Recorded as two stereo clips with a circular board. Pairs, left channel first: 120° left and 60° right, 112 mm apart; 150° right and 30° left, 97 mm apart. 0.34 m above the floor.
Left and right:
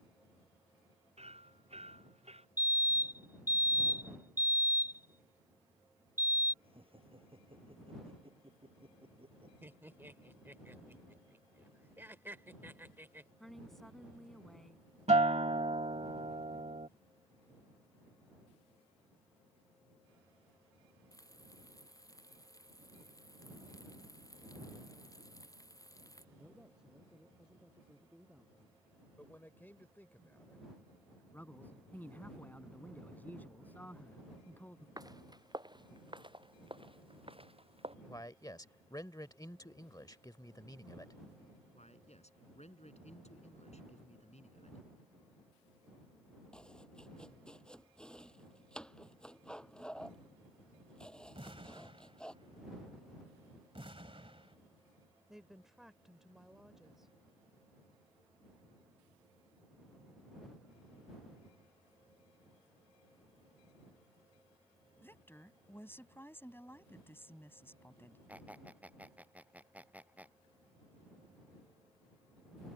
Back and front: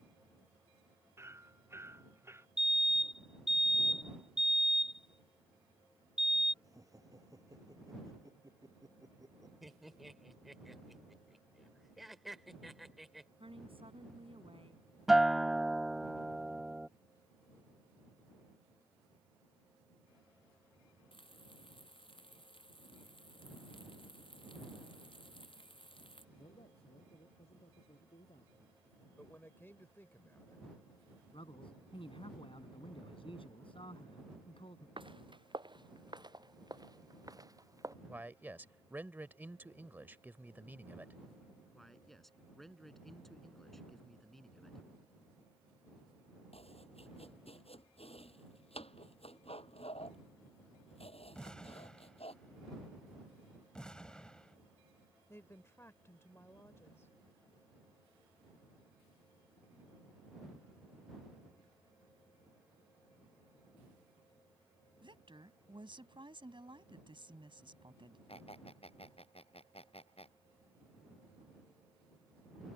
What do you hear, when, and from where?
1.2 s hammering: 35° right
2.6 s a fire alarm: 40° right
6.6 s laughter: 25° right
9.6 s laughter: 60° right
13.4 s a woman speaking: 30° left
15.1 s a guitar: 60° right
21.1 s frying: straight behind
26.4 s a man speaking: 145° right
29.2 s a man speaking: 170° left
31.3 s a man speaking: 165° right
35.0 s footsteps: 5° right; by 38.0 s 25° right
38.1 s a man speaking: 90° left
41.7 s a man speaking: 120° left
46.5 s chopping: 160° right
51.4 s an explosion: 70° right
55.3 s a woman speaking: 140° right
65.0 s a woman speaking: 50° left
68.3 s a squeak: 140° right